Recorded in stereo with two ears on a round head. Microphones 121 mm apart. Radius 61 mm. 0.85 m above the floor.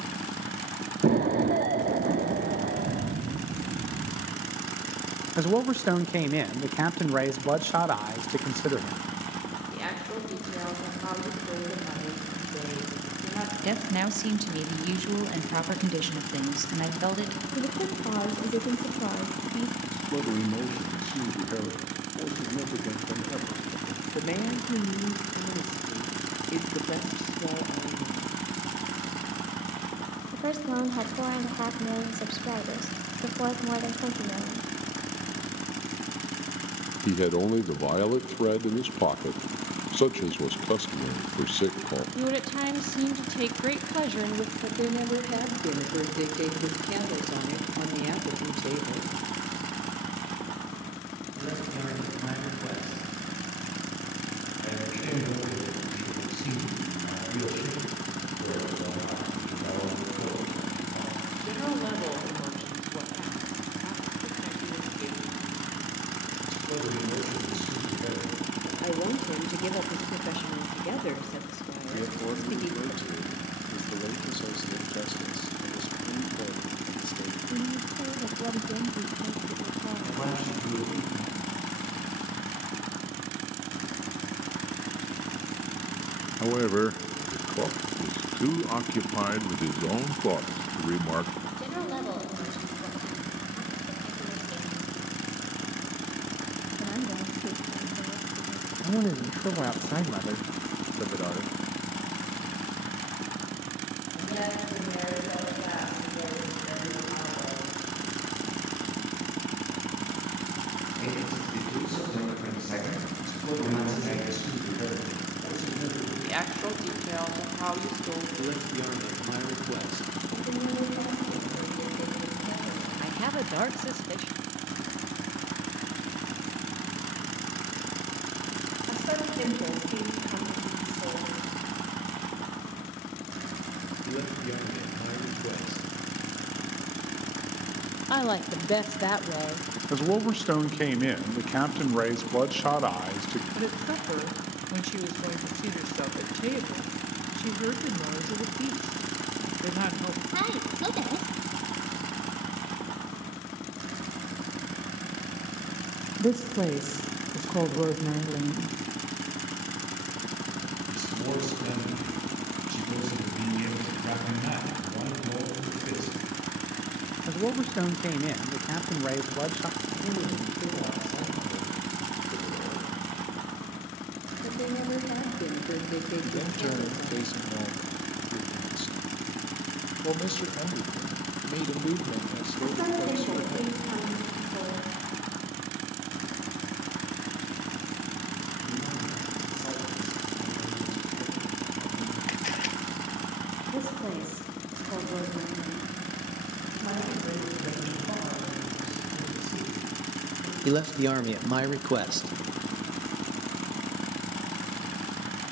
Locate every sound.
1.0 s an explosion: 65° right (ahead or behind), 0.9 m
5.4 s a man speaking: 20° right (ahead or behind), 0.6 m
9.7 s a woman speaking: 5° right (ahead or behind), 3 m
13.6 s a woman speaking: 60° right (ahead or behind), 1.1 m
17.6 s a woman speaking: 40° left (ahead or behind), 1.1 m
19.8 s a man speaking: 10° left (ahead or behind), 1.5 m
24.1 s a woman speaking: 60° left (ahead or behind), 1.2 m
30.3 s a woman speaking: 30° right (ahead or behind), 1.3 m
37.0 s a man speaking: 45° left (ahead or behind), 0.5 m
42.2 s a woman speaking: 40° right (ahead or behind), 0.7 m
44.6 s a woman speaking: 75° right (ahead or behind), 2.0 m
51.4 s a man speaking: 15° right (ahead or behind), 7 m
54.6 s a man speaking: 75° left (ahead or behind), 6 m
61.3 s a woman speaking: 10° left (ahead or behind), 3.5 m
66.4 s a man speaking: 80° right, 4 m
68.8 s a woman speaking: 55° left (ahead or behind), 1.5 m
71.9 s a man speaking: 35° left (ahead or behind), 1.6 m
77.5 s a woman speaking: 25° right (ahead or behind), 0.9 m
80.0 s a man speaking: 10° left (ahead or behind), 6 m
86.4 s a man speaking: 10° left (ahead or behind), 0.6 m
91.5 s a woman speaking: 5° left (ahead or behind), 4.5 m
96.8 s a woman speaking: 15° left (ahead or behind), 1.2 m
98.7 s a man speaking: 15° left (ahead or behind), 0.8 m
104.1 s a woman speaking: 50° left (ahead or behind), 5.5 m
111.0 s a man speaking: 10° left (ahead or behind), 8 m
113.2 s a man speaking: 25° left (ahead or behind), 5.5 m
116.2 s a woman speaking: 5° right (ahead or behind), 2.5 m
118.4 s a man speaking: 45° right (ahead or behind), 2.5 m
120.3 s a woman speaking: 80° left, 4.5 m
123.0 s a man speaking: 55° right (ahead or behind), 0.6 m
128.9 s a woman speaking: 50° right (ahead or behind), 4.5 m
134.1 s a man speaking: 60° left (ahead or behind), 3 m
138.1 s a woman speaking: 30° left (ahead or behind), 0.5 m
139.9 s a man speaking: centre (ahead or behind), 0.9 m
143.6 s a woman speaking: 50° right (ahead or behind), 1.3 m
150.3 s a woman speaking: 35° right (ahead or behind), 1.0 m
156.2 s a woman speaking: 5° right (ahead or behind), 0.9 m
160.9 s a man speaking: 60° right (ahead or behind), 5 m
167.3 s a man speaking: 10° left (ahead or behind), 0.6 m
169.8 s a man speaking: 45° left (ahead or behind), 2.5 m
174.4 s a woman speaking: 75° left (ahead or behind), 2 m
176.2 s a man speaking: 40° left (ahead or behind), 1.1 m
182.6 s a woman speaking: 30° right (ahead or behind), 3.5 m
188.6 s a man speaking: 30° left (ahead or behind), 8.5 m
192.3 s a camera shutter: 60° left (ahead or behind), 0.8 m
193.7 s a woman speaking: 15° right (ahead or behind), 2.5 m
196.7 s a man speaking: 50° right (ahead or behind), 5.5 m
200.7 s a man speaking: 35° right (ahead or behind), 0.7 m